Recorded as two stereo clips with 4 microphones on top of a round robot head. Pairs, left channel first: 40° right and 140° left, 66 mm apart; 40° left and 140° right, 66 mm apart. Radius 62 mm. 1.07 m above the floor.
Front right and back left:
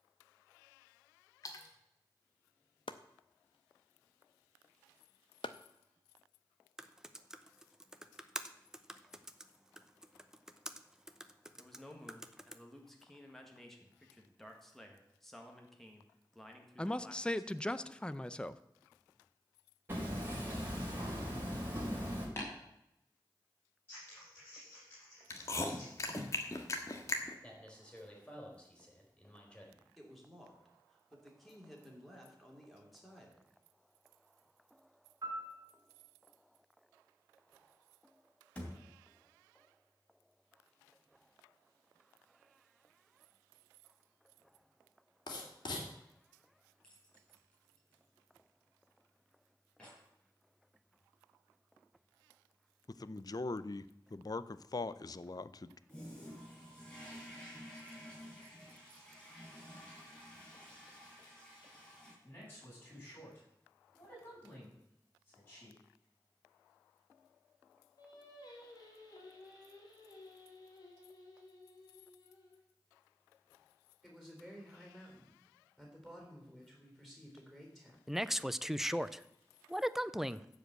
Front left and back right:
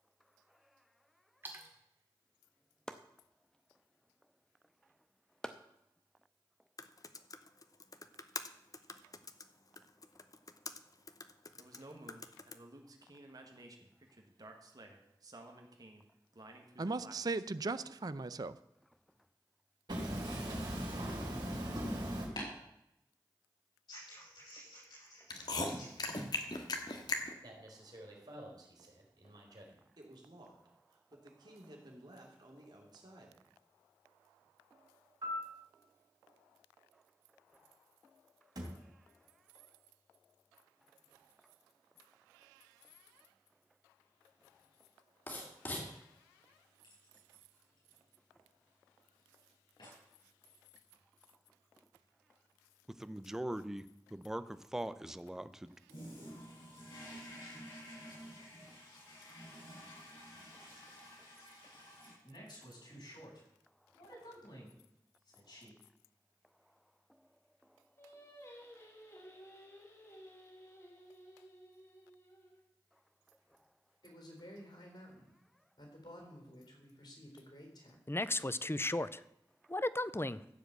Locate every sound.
1.4 s a splash: 80° right, 1.8 m
2.9 s chopping: 45° right, 0.5 m
6.8 s typing on a keyboard: 60° left, 0.8 m
11.6 s a man speaking: 125° right, 1.8 m
16.8 s a man speaking: 115° right, 0.5 m
19.9 s hammering: 160° right, 4 m
22.4 s tapping: 20° left, 6 m
23.9 s scissors: 25° left, 8 m
25.3 s chewing: 10° left, 1.4 m
27.4 s a man speaking: 115° right, 3.5 m
30.0 s a woman speaking: 125° right, 3.5 m
35.2 s a piano: 175° right, 4 m
38.5 s a thud: 110° right, 3 m
45.3 s writing: 25° right, 3 m
46.8 s keys jangling: 40° left, 8.5 m
52.9 s a man speaking: 60° right, 0.6 m
55.9 s a toilet flushing: 35° left, 8 m
62.2 s a man speaking: 25° left, 9 m
68.0 s singing: 10° right, 3.5 m
74.0 s a man speaking: 45° left, 4 m
78.1 s a man speaking: 60° left, 0.5 m